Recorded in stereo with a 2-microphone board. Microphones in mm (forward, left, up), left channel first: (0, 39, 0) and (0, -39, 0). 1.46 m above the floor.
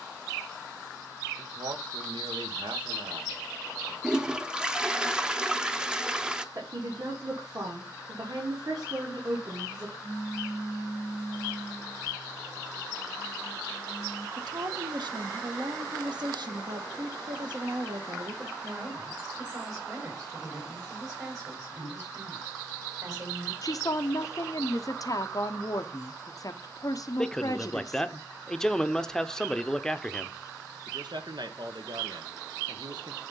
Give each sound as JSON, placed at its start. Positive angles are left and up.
{"t": 1.4, "sound": "a man speaking", "side_deg": -75, "distance_m": 1.4}
{"t": 4.0, "sound": "a toilet flushing", "side_deg": -10, "distance_m": 0.6}
{"t": 6.5, "sound": "a woman speaking", "side_deg": -50, "distance_m": 2.5}
{"t": 10.0, "sound": "a pop", "side_deg": -55, "distance_m": 2.5}
{"t": 14.4, "sound": "a woman speaking", "side_deg": -65, "distance_m": 1.2}
{"t": 18.6, "sound": "a woman speaking", "side_deg": -45, "distance_m": 4.0}
{"t": 23.6, "sound": "a woman speaking", "side_deg": 50, "distance_m": 0.8}
{"t": 27.2, "sound": "a man speaking", "side_deg": 10, "distance_m": 0.6}
{"t": 30.9, "sound": "a man speaking", "side_deg": -65, "distance_m": 1.1}